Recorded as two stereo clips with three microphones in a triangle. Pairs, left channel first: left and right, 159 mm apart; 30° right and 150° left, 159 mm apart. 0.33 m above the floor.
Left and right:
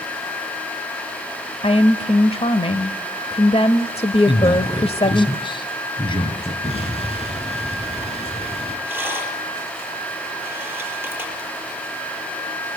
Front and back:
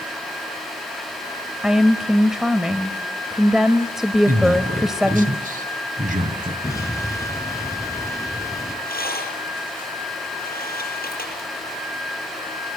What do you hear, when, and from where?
1.6 s a woman speaking: 65° left, 1.1 m
4.3 s a man speaking: 145° left, 2.5 m
6.6 s an explosion: 40° left, 4.5 m
8.8 s a rattle: 15° right, 5 m